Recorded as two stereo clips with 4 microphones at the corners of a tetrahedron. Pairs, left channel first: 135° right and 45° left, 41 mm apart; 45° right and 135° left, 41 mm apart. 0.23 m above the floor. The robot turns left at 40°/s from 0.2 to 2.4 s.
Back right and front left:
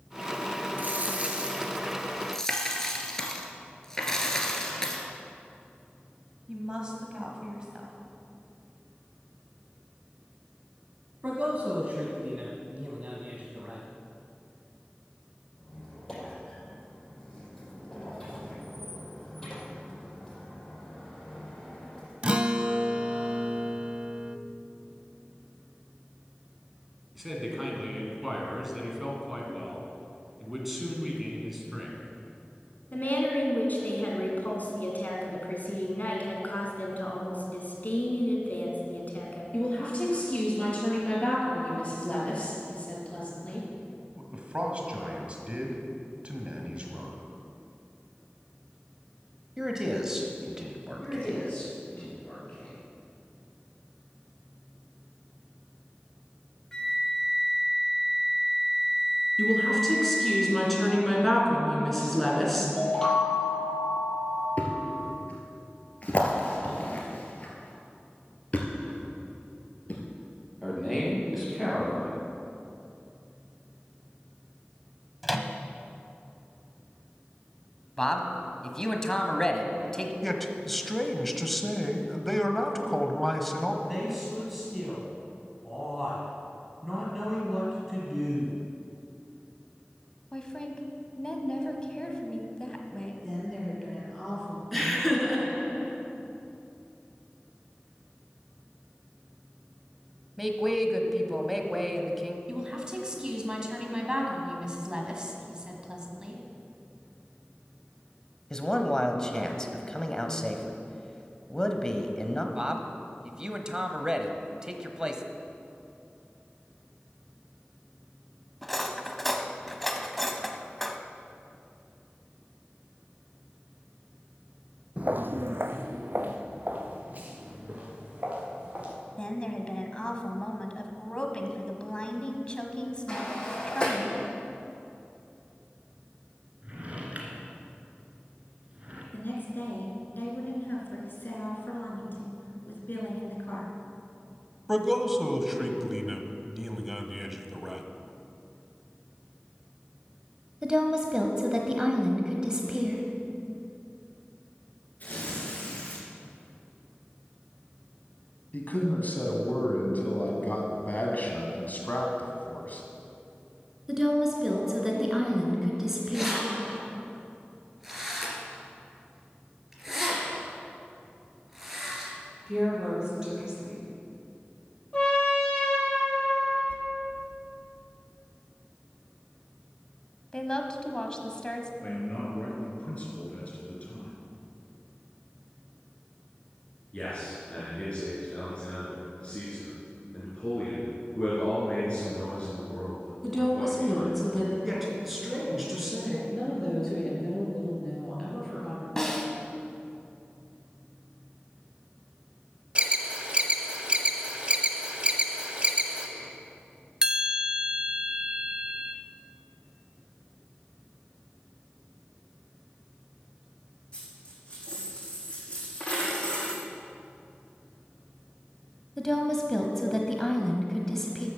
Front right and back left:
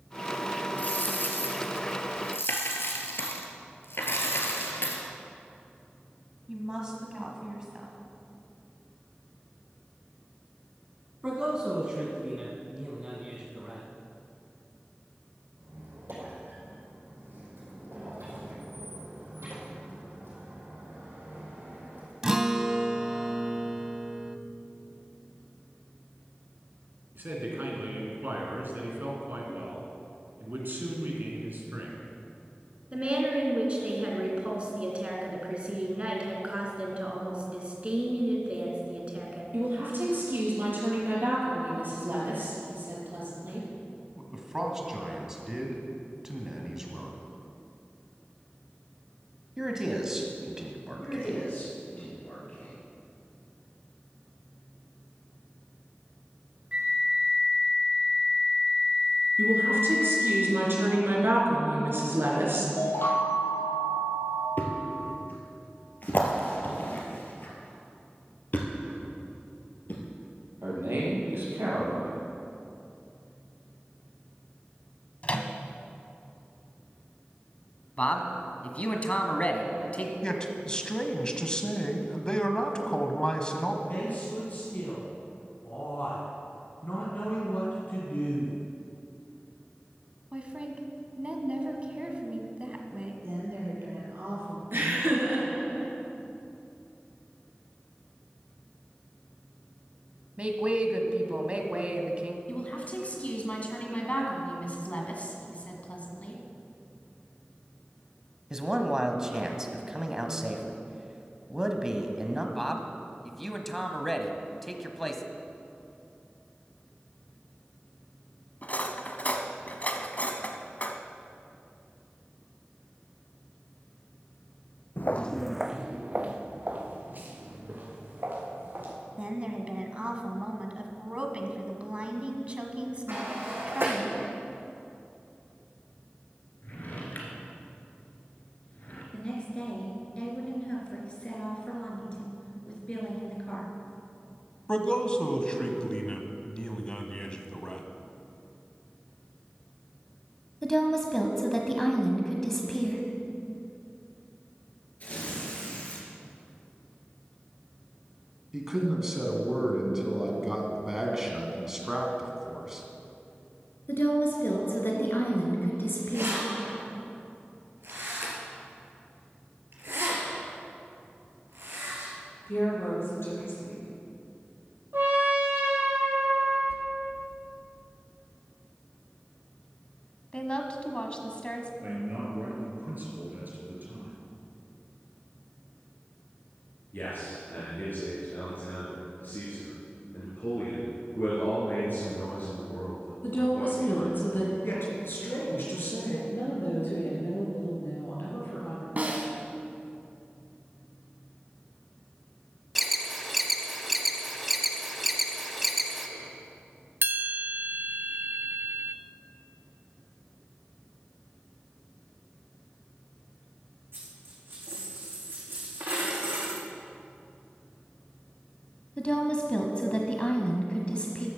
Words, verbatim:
You must look out for yourself. Fragoso shrieked Lena, kneeling on the edge of the raft. He said to kindly inquirers that he felt quite well and would soon regain his strength. The manner in which they had repulsed the attack of the preceding night had caused them to almost disdain in advance the attack. You will have to excuse my turning my back on you, Missus Levis, he said pleasantly. What the frost giants did to Nanny's run. Here it is, continued Barnaby. Here it is, continued Barnaby. You will have to excuse my turning my back on you, Missus Levis. Her name is Caroline. Bob, if you and Tom are ready, take... Yet, strange to say, they are not called mice at all. They stood still, awed, not knowing what to do. Why, Frank, Ned never cared for me that way. Then there had been an awful... Make way, good people, make way in the king. You will have to excuse my turning my back on you, Missus Levis, he said pleasantly. His one wild chance of coming out safely would be enough. Bob, if you and Tom are ready, take your places. Then there had been an awful moment of groping for the blinding, choking smoke of the triangle. The next day, Edward and Humphrey set off for Longington, with Billy in the car. Fragoso shrieked Lena, kneeling on the edge of the raft. The dome was built so that the island could disappear. He couldn't have said a word until I'd got the bag shut and strapped, of course. The dome was built so that the island could disappear. Pierre rose and took his leave. They loved to watch the stars. I am not rightly principled as to the time. Yes, and his age, Alexander, Caesar, and Napoleon, who have all made some noise in the world. The dome was built so that, yet strange to say, none of those who had no will now ever forgotten. The dome was built so that the island could disappear.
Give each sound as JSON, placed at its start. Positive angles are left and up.
{"t": 0.8, "sound": "a dropped coin", "azimuth_deg": 5, "distance_m": 1.8}
{"t": 6.5, "sound": "a woman speaking", "azimuth_deg": 85, "distance_m": 1.5}
{"t": 11.2, "sound": "a man speaking", "azimuth_deg": 75, "distance_m": 1.5}
{"t": 15.6, "sound": "a squeak", "azimuth_deg": 145, "distance_m": 5.5}
{"t": 22.2, "sound": "a guitar", "azimuth_deg": 75, "distance_m": 0.5}
{"t": 27.1, "sound": "a man speaking", "azimuth_deg": 130, "distance_m": 2.5}
{"t": 32.9, "sound": "a woman speaking", "azimuth_deg": -170, "distance_m": 2.5}
{"t": 39.5, "sound": "a woman speaking", "azimuth_deg": 165, "distance_m": 5.0}
{"t": 44.2, "sound": "a man speaking", "azimuth_deg": 70, "distance_m": 1.6}
{"t": 49.6, "sound": "a man speaking", "azimuth_deg": 90, "distance_m": 1.1}
{"t": 51.0, "sound": "a man speaking", "azimuth_deg": -75, "distance_m": 4.5}
{"t": 56.7, "sound": "a flute", "azimuth_deg": 165, "distance_m": 1.5}
{"t": 59.4, "sound": "a woman speaking", "azimuth_deg": 140, "distance_m": 3.0}
{"t": 62.8, "sound": "a chime", "azimuth_deg": -55, "distance_m": 2.5}
{"t": 64.6, "sound": "a thud", "azimuth_deg": -85, "distance_m": 2.5}
{"t": 70.6, "sound": "a man speaking", "azimuth_deg": 135, "distance_m": 5.0}
{"t": 75.2, "sound": "a microwave", "azimuth_deg": -45, "distance_m": 0.9}
{"t": 78.0, "sound": "a man speaking", "azimuth_deg": -70, "distance_m": 1.2}
{"t": 80.2, "sound": "a man speaking", "azimuth_deg": -55, "distance_m": 1.0}
{"t": 83.8, "sound": "a man speaking", "azimuth_deg": -40, "distance_m": 1.9}
{"t": 90.3, "sound": "a woman speaking", "azimuth_deg": 170, "distance_m": 1.5}
{"t": 93.2, "sound": "a woman speaking", "azimuth_deg": 135, "distance_m": 5.5}
{"t": 94.7, "sound": "laughter", "azimuth_deg": 135, "distance_m": 3.5}
{"t": 100.4, "sound": "a woman speaking", "azimuth_deg": 130, "distance_m": 1.2}
{"t": 102.5, "sound": "a woman speaking", "azimuth_deg": -15, "distance_m": 1.9}
{"t": 108.5, "sound": "a man speaking", "azimuth_deg": -175, "distance_m": 1.1}
{"t": 112.5, "sound": "a man speaking", "azimuth_deg": 30, "distance_m": 1.0}
{"t": 118.6, "sound": "cutlery clinking", "azimuth_deg": -50, "distance_m": 0.9}
{"t": 125.0, "sound": "footsteps", "azimuth_deg": -10, "distance_m": 0.6}
{"t": 129.2, "sound": "a woman speaking", "azimuth_deg": 175, "distance_m": 1.3}
{"t": 133.1, "sound": "a sliding door", "azimuth_deg": 155, "distance_m": 5.0}
{"t": 136.6, "sound": "a drawer", "azimuth_deg": -5, "distance_m": 2.0}
{"t": 139.1, "sound": "a woman speaking", "azimuth_deg": -105, "distance_m": 2.5}
{"t": 144.7, "sound": "a man speaking", "azimuth_deg": -35, "distance_m": 1.1}
{"t": 150.6, "sound": "a woman speaking", "azimuth_deg": 20, "distance_m": 1.1}
{"t": 155.0, "sound": "tearing paper", "azimuth_deg": -90, "distance_m": 4.0}
{"t": 158.5, "sound": "a man speaking", "azimuth_deg": -150, "distance_m": 2.0}
{"t": 163.9, "sound": "a woman speaking", "azimuth_deg": -35, "distance_m": 3.0}
{"t": 166.1, "sound": "keys jangling", "azimuth_deg": 130, "distance_m": 3.0}
{"t": 172.5, "sound": "a woman speaking", "azimuth_deg": -25, "distance_m": 5.5}
{"t": 174.9, "sound": "a trumpet", "azimuth_deg": 160, "distance_m": 4.0}
{"t": 176.7, "sound": "a whoosh", "azimuth_deg": 180, "distance_m": 1.3}
{"t": 180.3, "sound": "a woman speaking", "azimuth_deg": -80, "distance_m": 1.2}
{"t": 181.8, "sound": "a man speaking", "azimuth_deg": 170, "distance_m": 3.5}
{"t": 186.9, "sound": "a man speaking", "azimuth_deg": -75, "distance_m": 3.5}
{"t": 193.2, "sound": "a woman speaking", "azimuth_deg": -50, "distance_m": 2.5}
{"t": 194.6, "sound": "a man speaking", "azimuth_deg": -40, "distance_m": 4.0}
{"t": 196.3, "sound": "a woman speaking", "azimuth_deg": -55, "distance_m": 4.5}
{"t": 199.0, "sound": "a snare drum", "azimuth_deg": 150, "distance_m": 1.6}
{"t": 202.8, "sound": "an alarm", "azimuth_deg": 50, "distance_m": 1.0}
{"t": 207.0, "sound": "a bell", "azimuth_deg": 115, "distance_m": 0.6}
{"t": 213.9, "sound": "a dropped coin", "azimuth_deg": 160, "distance_m": 5.5}
{"t": 219.0, "sound": "a woman speaking", "azimuth_deg": -65, "distance_m": 1.1}